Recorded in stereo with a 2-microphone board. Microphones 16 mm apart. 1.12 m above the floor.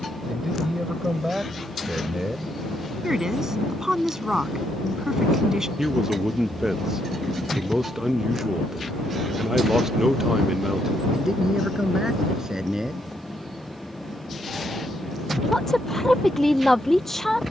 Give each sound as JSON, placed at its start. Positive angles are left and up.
{"t": 0.3, "sound": "a man speaking", "side_deg": -35}
{"t": 3.0, "sound": "a woman speaking", "side_deg": -40}
{"t": 5.8, "sound": "a man speaking", "side_deg": -35}
{"t": 11.1, "sound": "a man speaking", "side_deg": -45}
{"t": 15.4, "sound": "a woman speaking", "side_deg": 25}